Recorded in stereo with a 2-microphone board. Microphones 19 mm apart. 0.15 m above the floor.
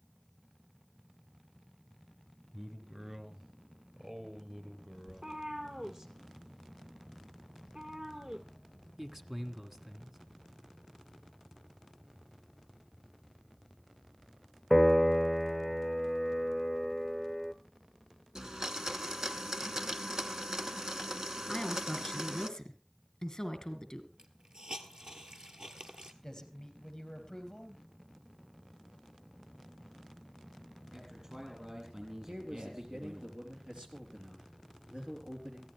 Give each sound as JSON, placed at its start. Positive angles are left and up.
{"t": 2.5, "sound": "a man speaking", "side_deg": -20, "distance_m": 1.6}
{"t": 5.1, "sound": "a cat meowing", "side_deg": -50, "distance_m": 2.0}
{"t": 9.0, "sound": "a man speaking", "side_deg": -20, "distance_m": 1.2}
{"t": 14.7, "sound": "a piano", "side_deg": 5, "distance_m": 0.5}
{"t": 18.4, "sound": "a blender", "side_deg": -35, "distance_m": 0.9}
{"t": 21.5, "sound": "a woman speaking", "side_deg": 30, "distance_m": 2.0}
{"t": 24.2, "sound": "a hiss", "side_deg": -50, "distance_m": 1.5}
{"t": 26.2, "sound": "a man speaking", "side_deg": 25, "distance_m": 3.0}
{"t": 30.9, "sound": "a man speaking", "side_deg": -30, "distance_m": 4.0}
{"t": 32.3, "sound": "a man speaking", "side_deg": -55, "distance_m": 4.0}